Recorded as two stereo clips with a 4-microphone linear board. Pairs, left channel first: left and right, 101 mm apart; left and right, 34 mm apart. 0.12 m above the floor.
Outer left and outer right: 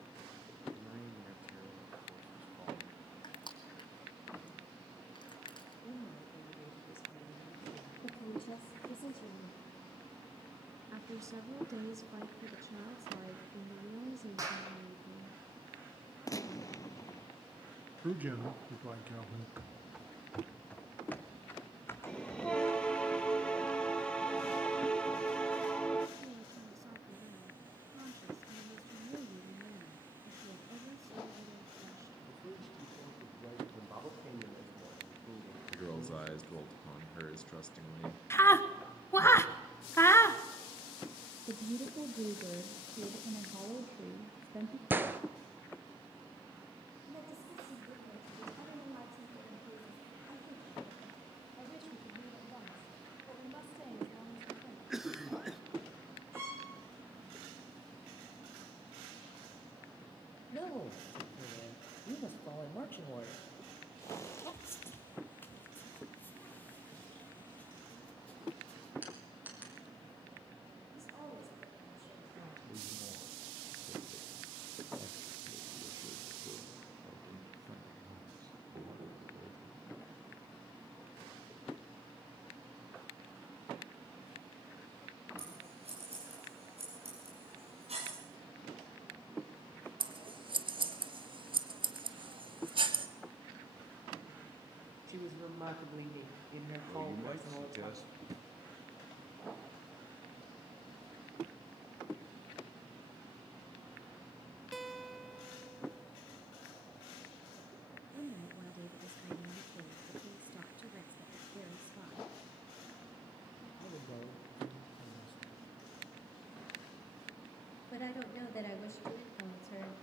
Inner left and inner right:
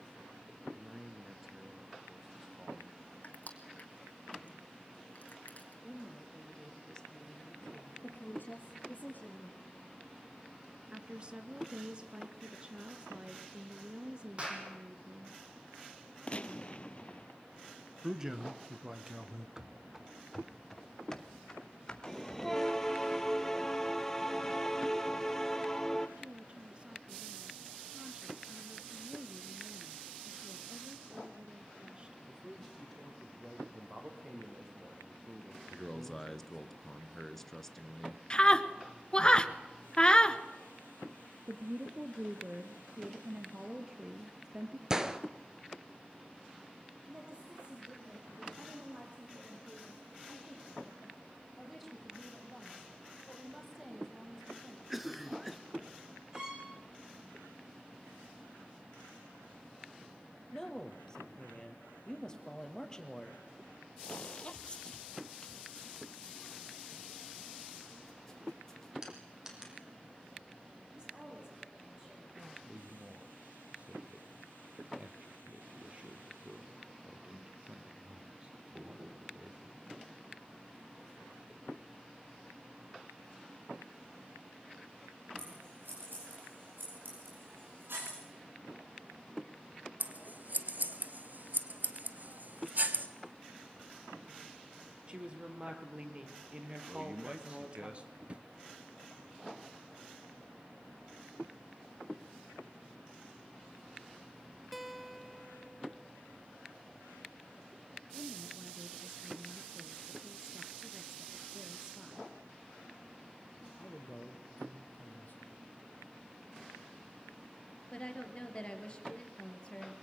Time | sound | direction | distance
0.7 | a man speaking | 15° right (ahead or behind) | 1.8 m
3.2 | crushing | 50° left (ahead or behind) | 3 m
5.8 | a woman speaking | 25° left (ahead or behind) | 3 m
8.0 | a woman speaking | 55° left (ahead or behind) | 2.5 m
10.9 | a woman speaking | 30° right (ahead or behind) | 1.6 m
14.4 | a clap | 35° right (ahead or behind) | 4.5 m
16.3 | a gunshot | 35° left (ahead or behind) | 0.5 m
18.0 | a man speaking | 15° right (ahead or behind) | 1.3 m
19.6 | running footsteps | 20° right (ahead or behind) | 0.8 m
22.1 | a bell | 10° left (ahead or behind) | 1.3 m
26.2 | a woman speaking | 30° right (ahead or behind) | 1.3 m
32.3 | a man speaking | centre (ahead or behind) | 4.5 m
33.7 | a man speaking | 20° right (ahead or behind) | 5.5 m
35.7 | a man speaking | 10° left (ahead or behind) | 1.3 m
38.3 | a scream | 25° left (ahead or behind) | 1.3 m
41.5 | a woman speaking | 20° right (ahead or behind) | 1.7 m
44.9 | a gunshot | 20° right (ahead or behind) | 1.2 m
47.0 | a woman speaking | 30° right (ahead or behind) | 5.5 m
51.6 | a woman speaking | 5° right (ahead or behind) | 5 m
54.9 | a cough | 5° right (ahead or behind) | 1.4 m
56.3 | a violin | 25° right (ahead or behind) | 6.5 m
60.5 | a man speaking | 20° left (ahead or behind) | 3 m
64.0 | footsteps | 30° left (ahead or behind) | 1.8 m
69.0 | crushing | 15° right (ahead or behind) | 5 m
70.9 | a woman speaking | 30° right (ahead or behind) | 9.5 m
72.3 | a man speaking | 40° right (ahead or behind) | 3.5 m
78.8 | knocking | 55° right (ahead or behind) | 9.5 m
85.4 | scissors | 85° right | 7.5 m
90.0 | scissors | 55° right (ahead or behind) | 1.3 m
95.1 | a woman speaking | 30° right (ahead or behind) | 3 m
96.9 | a man speaking | 35° right (ahead or behind) | 1.8 m
98.2 | a drawer | 35° right (ahead or behind) | 0.6 m
104.7 | a guitar | centre (ahead or behind) | 0.8 m
108.1 | a woman speaking | 15° right (ahead or behind) | 1.6 m
113.8 | a man speaking | 55° left (ahead or behind) | 3 m
117.9 | a woman speaking | 30° left (ahead or behind) | 3 m